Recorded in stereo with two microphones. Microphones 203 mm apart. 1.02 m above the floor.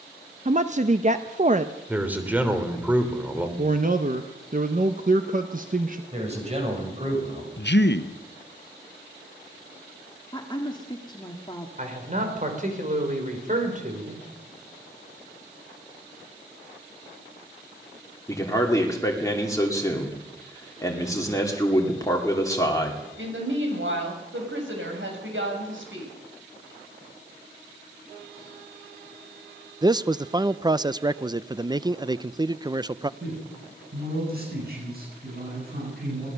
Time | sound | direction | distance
0.5 | a woman speaking | 35° right (ahead or behind) | 0.8 m
1.9 | a man speaking | 10° right (ahead or behind) | 3 m
3.6 | a man speaking | 40° right (ahead or behind) | 1.2 m
6.1 | a man speaking | 30° right (ahead or behind) | 6.5 m
7.6 | a man speaking | 60° left (ahead or behind) | 1.0 m
10.3 | a woman speaking | 20° left (ahead or behind) | 1.9 m
11.8 | a man speaking | 40° right (ahead or behind) | 4.5 m
18.3 | a man speaking | 15° left (ahead or behind) | 2.5 m
23.2 | a woman speaking | 70° right (ahead or behind) | 6.5 m
29.8 | a man speaking | 20° right (ahead or behind) | 0.5 m
33.2 | a man speaking | 50° right (ahead or behind) | 9.5 m